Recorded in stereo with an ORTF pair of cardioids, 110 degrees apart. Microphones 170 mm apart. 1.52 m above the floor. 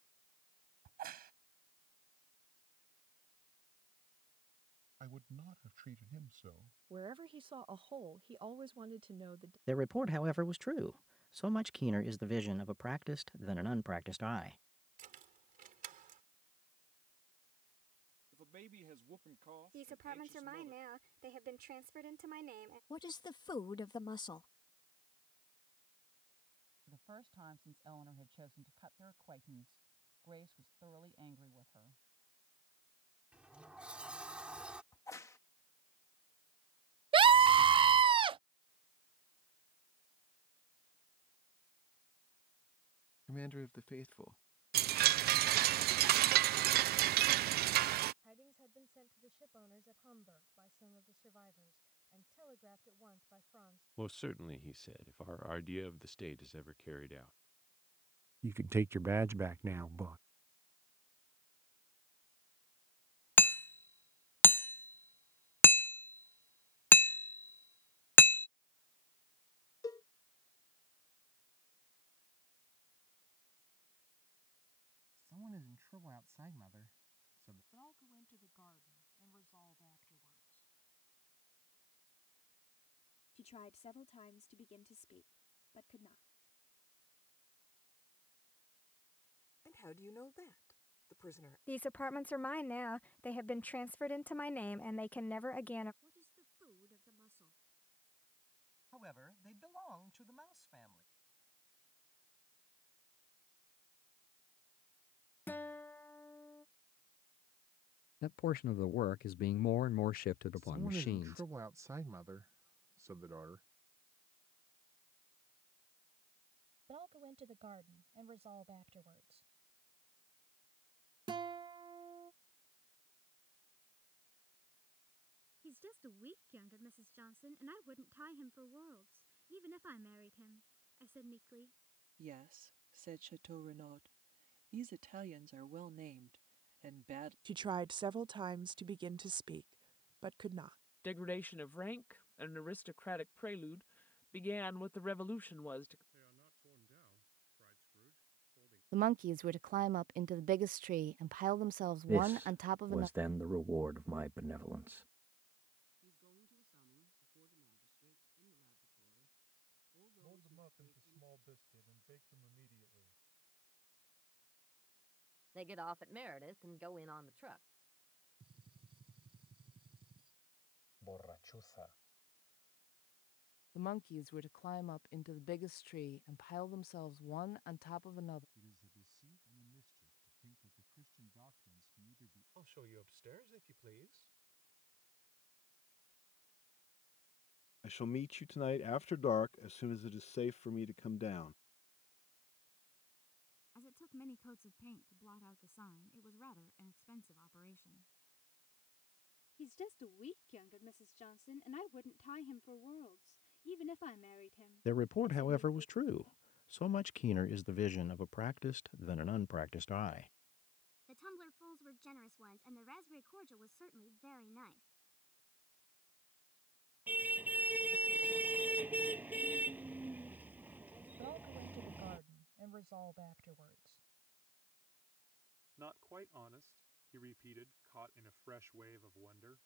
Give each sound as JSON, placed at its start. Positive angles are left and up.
{"t": 0.8, "sound": "a crack", "azimuth_deg": -60}
{"t": 5.0, "sound": "a man speaking", "azimuth_deg": -50}
{"t": 6.9, "sound": "a woman speaking", "azimuth_deg": -30}
{"t": 9.7, "sound": "a man speaking", "azimuth_deg": 0}
{"t": 15.0, "sound": "keys jangling", "azimuth_deg": -55}
{"t": 18.3, "sound": "a man speaking", "azimuth_deg": -50}
{"t": 19.7, "sound": "a woman speaking", "azimuth_deg": -60}
{"t": 22.9, "sound": "a woman speaking", "azimuth_deg": 25}
{"t": 26.9, "sound": "a woman speaking", "azimuth_deg": -30}
{"t": 33.3, "sound": "a sliding door", "azimuth_deg": -5}
{"t": 34.9, "sound": "a crack", "azimuth_deg": 20}
{"t": 37.1, "sound": "a scream", "azimuth_deg": -30}
{"t": 43.3, "sound": "a man speaking", "azimuth_deg": 10}
{"t": 44.7, "sound": "a chime", "azimuth_deg": -65}
{"t": 48.2, "sound": "a woman speaking", "azimuth_deg": -5}
{"t": 54.0, "sound": "a man speaking", "azimuth_deg": 0}
{"t": 58.4, "sound": "a man speaking", "azimuth_deg": -15}
{"t": 63.4, "sound": "hammering", "azimuth_deg": 10}
{"t": 69.8, "sound": "a cowbell", "azimuth_deg": 20}
{"t": 75.2, "sound": "a man speaking", "azimuth_deg": -15}
{"t": 77.7, "sound": "a woman speaking", "azimuth_deg": 10}
{"t": 83.3, "sound": "a woman speaking", "azimuth_deg": 40}
{"t": 89.7, "sound": "a woman speaking", "azimuth_deg": 15}
{"t": 91.7, "sound": "a woman speaking", "azimuth_deg": 10}
{"t": 96.0, "sound": "a woman speaking", "azimuth_deg": -15}
{"t": 98.9, "sound": "a man speaking", "azimuth_deg": 0}
{"t": 105.5, "sound": "a guitar", "azimuth_deg": 10}
{"t": 108.2, "sound": "a man speaking", "azimuth_deg": 65}
{"t": 110.6, "sound": "a man speaking", "azimuth_deg": -15}
{"t": 116.9, "sound": "a woman speaking", "azimuth_deg": -35}
{"t": 121.3, "sound": "a guitar", "azimuth_deg": -25}
{"t": 125.6, "sound": "a woman speaking", "azimuth_deg": -10}
{"t": 132.2, "sound": "a woman speaking", "azimuth_deg": -55}
{"t": 137.4, "sound": "a woman speaking", "azimuth_deg": -25}
{"t": 141.0, "sound": "a woman speaking", "azimuth_deg": 10}
{"t": 146.1, "sound": "a man speaking", "azimuth_deg": -65}
{"t": 148.9, "sound": "a woman speaking", "azimuth_deg": -55}
{"t": 152.1, "sound": "a man speaking", "azimuth_deg": -15}
{"t": 156.0, "sound": "a woman speaking", "azimuth_deg": -65}
{"t": 160.2, "sound": "a man speaking", "azimuth_deg": -70}
{"t": 165.6, "sound": "a woman speaking", "azimuth_deg": -10}
{"t": 168.4, "sound": "a gunshot", "azimuth_deg": -30}
{"t": 171.0, "sound": "a man speaking", "azimuth_deg": 20}
{"t": 173.8, "sound": "a woman speaking", "azimuth_deg": 65}
{"t": 178.6, "sound": "a man speaking", "azimuth_deg": -20}
{"t": 182.6, "sound": "a man speaking", "azimuth_deg": -55}
{"t": 187.8, "sound": "a man speaking", "azimuth_deg": 40}
{"t": 193.8, "sound": "a woman speaking", "azimuth_deg": 15}
{"t": 199.6, "sound": "a woman speaking", "azimuth_deg": 45}
{"t": 204.8, "sound": "a man speaking", "azimuth_deg": 45}
{"t": 211.1, "sound": "a woman speaking", "azimuth_deg": 5}
{"t": 217.1, "sound": "a car horn", "azimuth_deg": -10}
{"t": 221.2, "sound": "a woman speaking", "azimuth_deg": -70}
{"t": 225.8, "sound": "a man speaking", "azimuth_deg": -15}